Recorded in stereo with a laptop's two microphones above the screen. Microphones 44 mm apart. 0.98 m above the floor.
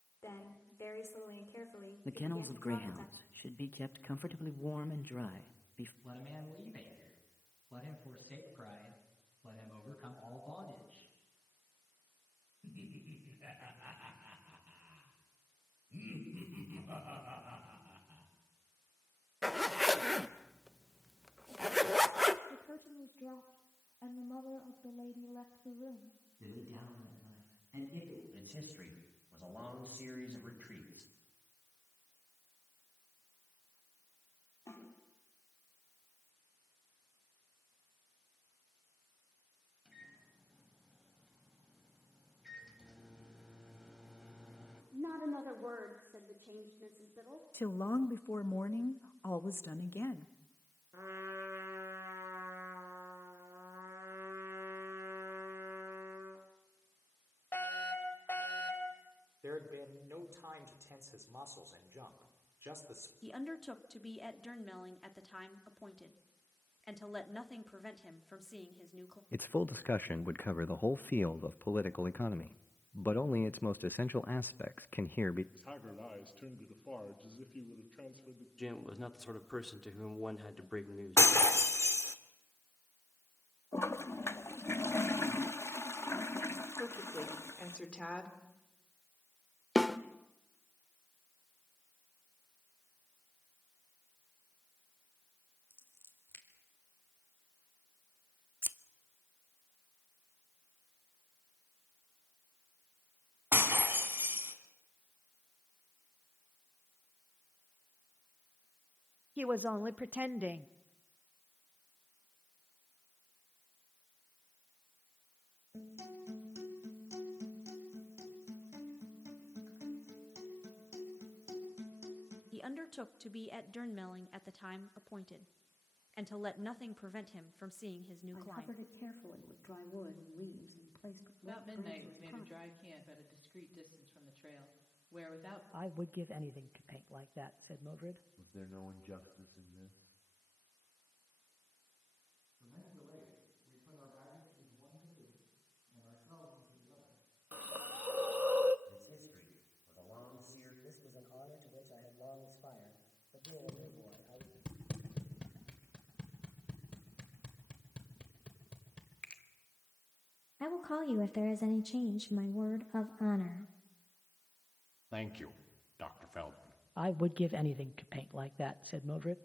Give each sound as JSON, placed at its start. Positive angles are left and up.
{"t": 0.2, "sound": "a woman speaking", "side_deg": 70, "distance_m": 3.5}
{"t": 2.0, "sound": "a man speaking", "side_deg": 40, "distance_m": 1.0}
{"t": 6.0, "sound": "a man speaking", "side_deg": 20, "distance_m": 10.0}
{"t": 12.6, "sound": "laughter", "side_deg": -45, "distance_m": 4.5}
{"t": 19.4, "sound": "a zipper", "side_deg": -5, "distance_m": 0.8}
{"t": 22.5, "sound": "a woman speaking", "side_deg": 55, "distance_m": 1.4}
{"t": 26.4, "sound": "a man speaking", "side_deg": -85, "distance_m": 9.5}
{"t": 28.3, "sound": "a man speaking", "side_deg": -40, "distance_m": 4.5}
{"t": 34.7, "sound": "a snare drum", "side_deg": 85, "distance_m": 6.0}
{"t": 39.9, "sound": "a microwave", "side_deg": -15, "distance_m": 4.0}
{"t": 44.9, "sound": "a woman speaking", "side_deg": -55, "distance_m": 3.0}
{"t": 47.5, "sound": "a woman speaking", "side_deg": 60, "distance_m": 1.2}
{"t": 50.9, "sound": "a trumpet", "side_deg": -75, "distance_m": 3.0}
{"t": 57.5, "sound": "a fire alarm", "side_deg": 40, "distance_m": 7.0}
{"t": 59.4, "sound": "a man speaking", "side_deg": -70, "distance_m": 3.5}
{"t": 63.2, "sound": "a woman speaking", "side_deg": 5, "distance_m": 2.0}
{"t": 69.3, "sound": "a man speaking", "side_deg": 40, "distance_m": 0.5}
{"t": 75.5, "sound": "a man speaking", "side_deg": 25, "distance_m": 1.9}
{"t": 78.6, "sound": "a man speaking", "side_deg": 10, "distance_m": 2.0}
{"t": 81.2, "sound": "breaking glass", "side_deg": 75, "distance_m": 1.3}
{"t": 83.7, "sound": "a toilet flushing", "side_deg": 70, "distance_m": 0.7}
{"t": 86.8, "sound": "a woman speaking", "side_deg": 20, "distance_m": 4.0}
{"t": 89.8, "sound": "a snare drum", "side_deg": 0, "distance_m": 0.7}
{"t": 95.7, "sound": "scissors", "side_deg": 65, "distance_m": 3.5}
{"t": 98.6, "sound": "scissors", "side_deg": -50, "distance_m": 0.6}
{"t": 103.5, "sound": "breaking glass", "side_deg": -50, "distance_m": 1.8}
{"t": 109.4, "sound": "a woman speaking", "side_deg": -30, "distance_m": 0.7}
{"t": 115.7, "sound": "a guitar", "side_deg": -75, "distance_m": 3.0}
{"t": 122.5, "sound": "a woman speaking", "side_deg": -5, "distance_m": 0.8}
{"t": 128.3, "sound": "a woman speaking", "side_deg": 70, "distance_m": 2.5}
{"t": 131.5, "sound": "a woman speaking", "side_deg": -25, "distance_m": 2.0}
{"t": 135.7, "sound": "a man speaking", "side_deg": -40, "distance_m": 0.8}
{"t": 138.4, "sound": "a man speaking", "side_deg": 45, "distance_m": 1.5}
{"t": 142.6, "sound": "a man speaking", "side_deg": -55, "distance_m": 9.0}
{"t": 147.5, "sound": "a hiss", "side_deg": -35, "distance_m": 1.0}
{"t": 148.9, "sound": "a man speaking", "side_deg": 80, "distance_m": 6.0}
{"t": 150.8, "sound": "a man speaking", "side_deg": 85, "distance_m": 4.0}
{"t": 153.4, "sound": "tape being pulled", "side_deg": 25, "distance_m": 2.0}
{"t": 159.2, "sound": "a finger snap", "side_deg": 25, "distance_m": 1.2}
{"t": 160.6, "sound": "a woman speaking", "side_deg": 15, "distance_m": 0.8}
{"t": 165.1, "sound": "a man speaking", "side_deg": 15, "distance_m": 1.5}
{"t": 167.0, "sound": "a man speaking", "side_deg": -25, "distance_m": 0.6}